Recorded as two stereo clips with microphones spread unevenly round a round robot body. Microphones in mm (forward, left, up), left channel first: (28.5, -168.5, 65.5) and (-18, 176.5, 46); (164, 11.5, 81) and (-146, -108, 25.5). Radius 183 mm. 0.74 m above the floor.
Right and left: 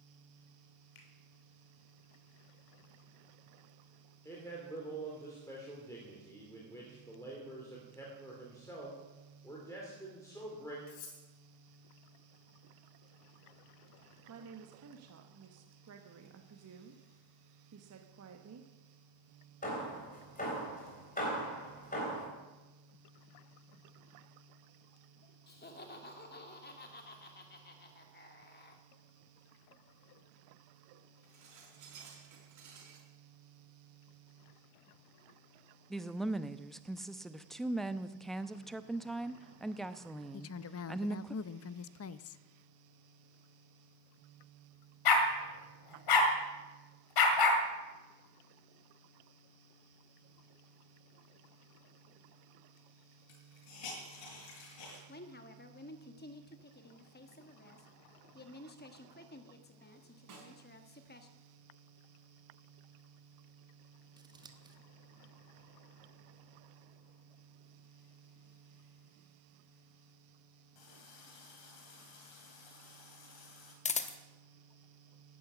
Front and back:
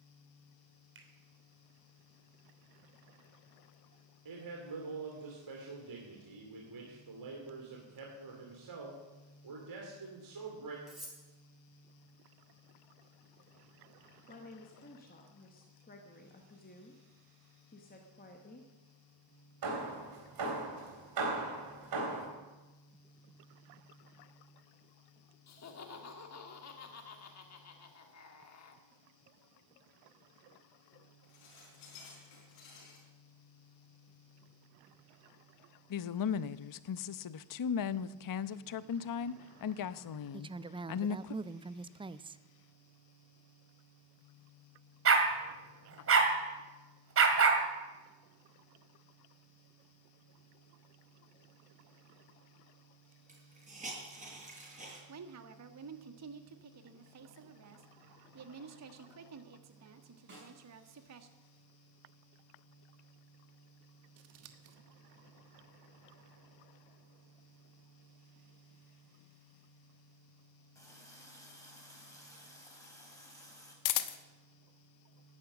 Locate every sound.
0.9 s a finger snap: 110° right, 3 m
4.2 s a man speaking: 165° right, 2.5 m
10.9 s cutlery clinking: 70° right, 4 m
14.3 s a woman speaking: 85° left, 1.3 m
19.6 s hammering: 150° right, 4 m
25.5 s laughter: 20° right, 2.5 m
31.2 s dishes clattering: 60° left, 5.5 m
35.9 s a woman speaking: 10° left, 0.6 m
40.3 s a woman speaking: 105° right, 0.5 m
45.0 s a dog barking: 110° right, 2 m
53.3 s a hiss: 90° right, 5.5 m
55.1 s a woman speaking: 145° right, 1.5 m
60.3 s a snare drum: 140° left, 6.5 m
64.2 s scissors: 170° left, 1.2 m
70.8 s a running tap: 60° right, 3.5 m
73.8 s a camera shutter: 10° right, 0.9 m